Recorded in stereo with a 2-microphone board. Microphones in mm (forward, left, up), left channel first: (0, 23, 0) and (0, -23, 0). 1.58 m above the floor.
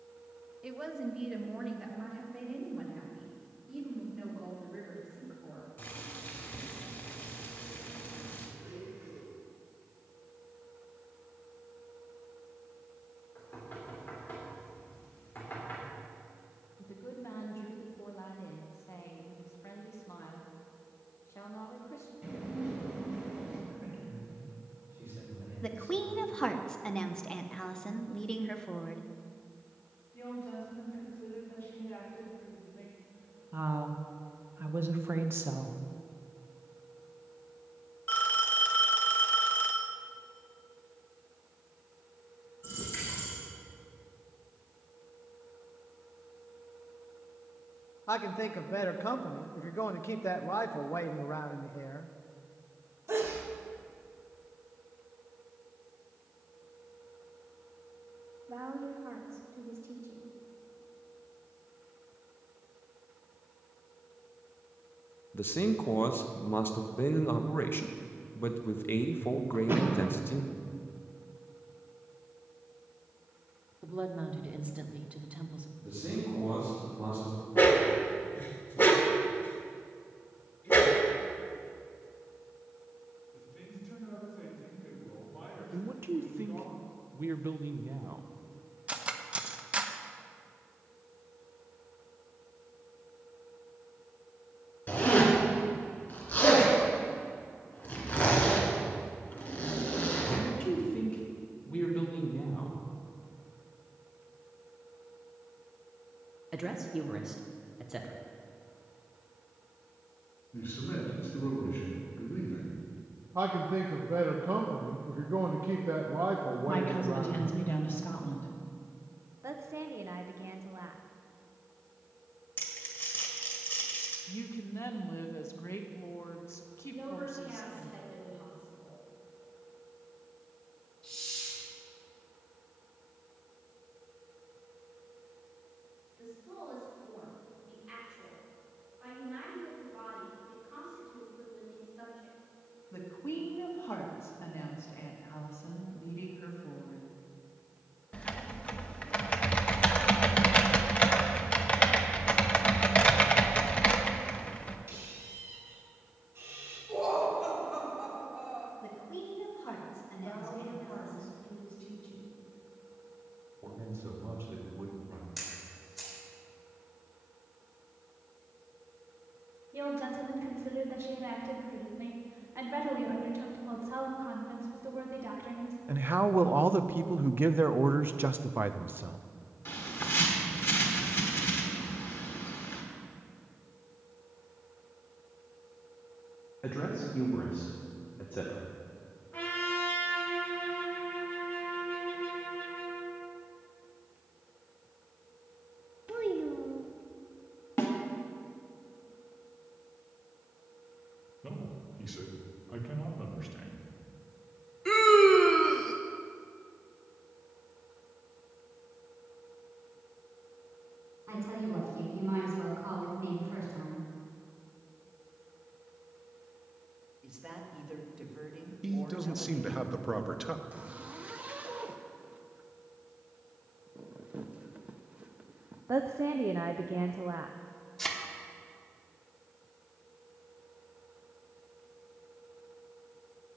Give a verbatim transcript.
It was indeed a morning that might have made anyone happy, even with no Golden River to seek for. The good man drew the poor lad in, saying with his friendly smile, "Shall not a Christmas..." "The Queen of Hearts," announced Aunt Allison, leading her forward. The old gentleman considered that she had acted prudently. Ah, I was afraid so. I can think of better company if you're going to keep that rifle waving around in the air. Bow your hearts to his teaching. The same cause must have been in operation, but with eighty-fold greater intensity. The blood mounted instantly to the temples. The same cause must have... If things turn out as I think they will, my airship... And what do you think we are building now? What do you think we are building now? Address, humorist, et cetera. The semantics, the revolution, good evening. I can think of better company if you're going to keep that rifle waving around. My cousin attends me down to Scotland. Both Sandy and I began to laugh. You can then live as great lords, keep no horses, and... had been possible. The soul is form, the actual. By uniting with the body, it constitutes the living subject. The Queen of Hearts, announced Aunt Allison, leading her forward. The Queen of Hearts, announced Aunt Allison, to his teaching. And so much that he wouldn't run. The old gentleman considered that she had acted prudently, and readily undertook to hold solemn conference with the worthy doctor himself. And how will all the people who give their orders justify themselves? Address, humorist, et cetera. No, he said, I cannot understand. I tell you what, Hugh, you might as well call with me the first time. Is that either diverting he or doesn't elevating? Seem to have the proper touch. Both Sandy and I began to laugh.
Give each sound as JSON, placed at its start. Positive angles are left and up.
{"t": 0.6, "sound": "a woman speaking", "side_deg": -15, "distance_m": 1.2}
{"t": 5.8, "sound": "boiling", "side_deg": 45, "distance_m": 2.0}
{"t": 8.6, "sound": "a blender", "side_deg": -85, "distance_m": 5.0}
{"t": 13.3, "sound": "knocking", "side_deg": 45, "distance_m": 3.5}
{"t": 16.8, "sound": "a woman speaking", "side_deg": 75, "distance_m": 1.4}
{"t": 22.2, "sound": "dishes clattering", "side_deg": -20, "distance_m": 5.5}
{"t": 23.7, "sound": "a man speaking", "side_deg": -60, "distance_m": 5.0}
{"t": 25.6, "sound": "a woman speaking", "side_deg": 15, "distance_m": 0.9}
{"t": 30.1, "sound": "a woman speaking", "side_deg": 55, "distance_m": 4.5}
{"t": 33.5, "sound": "a woman speaking", "side_deg": -55, "distance_m": 1.0}
{"t": 38.1, "sound": "a phone ringing", "side_deg": 40, "distance_m": 0.7}
{"t": 42.6, "sound": "a dropped coin", "side_deg": 60, "distance_m": 4.0}
{"t": 48.1, "sound": "a man speaking", "side_deg": 70, "distance_m": 0.7}
{"t": 53.1, "sound": "a sneeze", "side_deg": -70, "distance_m": 2.0}
{"t": 58.5, "sound": "a woman speaking", "side_deg": -80, "distance_m": 2.0}
{"t": 65.3, "sound": "a man speaking", "side_deg": 50, "distance_m": 0.8}
{"t": 69.5, "sound": "a thud", "side_deg": -65, "distance_m": 2.5}
{"t": 73.8, "sound": "a woman speaking", "side_deg": -30, "distance_m": 1.1}
{"t": 75.8, "sound": "a man speaking", "side_deg": -40, "distance_m": 3.0}
{"t": 77.5, "sound": "a dog barking", "side_deg": 50, "distance_m": 1.7}
{"t": 83.3, "sound": "a man speaking", "side_deg": 0, "distance_m": 4.0}
{"t": 85.7, "sound": "a man speaking", "side_deg": -55, "distance_m": 0.8}
{"t": 88.9, "sound": "cutlery clinking", "side_deg": -30, "distance_m": 0.8}
{"t": 94.9, "sound": "a zipper", "side_deg": 40, "distance_m": 2.5}
{"t": 100.3, "sound": "a man speaking", "side_deg": 30, "distance_m": 1.7}
{"t": 106.5, "sound": "a woman speaking", "side_deg": -10, "distance_m": 1.0}
{"t": 110.5, "sound": "a man speaking", "side_deg": 55, "distance_m": 4.0}
{"t": 113.3, "sound": "a man speaking", "side_deg": -70, "distance_m": 0.9}
{"t": 116.7, "sound": "a woman speaking", "side_deg": 50, "distance_m": 1.7}
{"t": 119.4, "sound": "a woman speaking", "side_deg": -85, "distance_m": 1.1}
{"t": 122.6, "sound": "crumpling", "side_deg": 50, "distance_m": 1.8}
{"t": 124.3, "sound": "a woman speaking", "side_deg": 70, "distance_m": 1.1}
{"t": 126.9, "sound": "a woman speaking", "side_deg": -35, "distance_m": 4.0}
{"t": 131.0, "sound": "a hiss", "side_deg": 15, "distance_m": 3.0}
{"t": 136.2, "sound": "a woman speaking", "side_deg": -20, "distance_m": 5.5}
{"t": 142.9, "sound": "a woman speaking", "side_deg": 65, "distance_m": 1.7}
{"t": 148.1, "sound": "typing on a keyboard", "side_deg": 25, "distance_m": 0.8}
{"t": 154.9, "sound": "a squeak", "side_deg": -60, "distance_m": 4.0}
{"t": 156.9, "sound": "laughter", "side_deg": -15, "distance_m": 4.0}
{"t": 158.8, "sound": "a woman speaking", "side_deg": 70, "distance_m": 3.0}
{"t": 160.2, "sound": "a woman speaking", "side_deg": 25, "distance_m": 5.0}
{"t": 163.6, "sound": "a man speaking", "side_deg": -75, "distance_m": 2.5}
{"t": 165.4, "sound": "a camera shutter", "side_deg": 0, "distance_m": 3.5}
{"t": 169.7, "sound": "a woman speaking", "side_deg": -70, "distance_m": 2.0}
{"t": 175.9, "sound": "a man speaking", "side_deg": -50, "distance_m": 0.5}
{"t": 179.7, "sound": "a bird", "side_deg": 55, "distance_m": 1.8}
{"t": 186.6, "sound": "a woman speaking", "side_deg": 40, "distance_m": 1.4}
{"t": 189.3, "sound": "a trumpet", "side_deg": 45, "distance_m": 2.0}
{"t": 196.1, "sound": "a child speaking", "side_deg": -30, "distance_m": 0.7}
{"t": 197.8, "sound": "a snare drum", "side_deg": 60, "distance_m": 1.7}
{"t": 201.4, "sound": "a man speaking", "side_deg": -5, "distance_m": 2.0}
{"t": 204.8, "sound": "a scream", "side_deg": 10, "distance_m": 0.7}
{"t": 211.3, "sound": "a woman speaking", "side_deg": -80, "distance_m": 4.5}
{"t": 217.2, "sound": "a woman speaking", "side_deg": -20, "distance_m": 1.8}
{"t": 218.8, "sound": "a man speaking", "side_deg": -5, "distance_m": 0.8}
{"t": 220.7, "sound": "a zipper", "side_deg": -35, "distance_m": 0.8}
{"t": 225.9, "sound": "a woman speaking", "side_deg": -75, "distance_m": 0.5}
{"t": 228.0, "sound": "a thud", "side_deg": 10, "distance_m": 1.3}